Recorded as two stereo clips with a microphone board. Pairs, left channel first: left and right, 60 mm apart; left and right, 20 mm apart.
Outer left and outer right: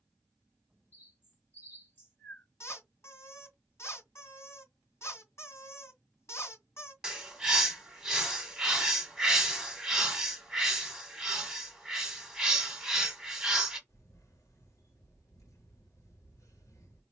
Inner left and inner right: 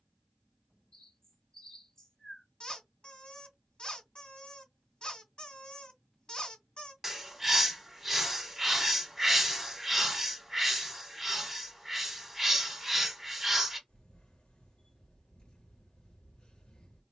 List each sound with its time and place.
0.9 s a bird: 30° left (ahead or behind), 1.6 m
2.6 s a squeak: 50° left (ahead or behind), 1.7 m
7.0 s a bird: 10° right (ahead or behind), 1.0 m
13.9 s a camera shutter: 65° left (ahead or behind), 1.2 m